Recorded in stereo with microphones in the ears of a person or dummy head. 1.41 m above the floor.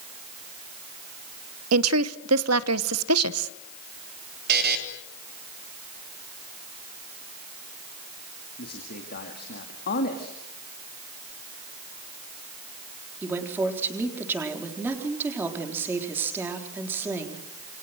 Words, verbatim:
In truth, this laughter is suspicious. Missus Dave Dyer snapped. Honest. He went forth to meet the giant with nothing to help him save his staff and sling.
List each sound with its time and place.
1.7 s a woman speaking: 85° right, 1.0 m
4.5 s a buzzer: 55° right (ahead or behind), 3 m
8.6 s a man speaking: 50° left (ahead or behind), 2 m
13.2 s a woman speaking: 10° right (ahead or behind), 3.5 m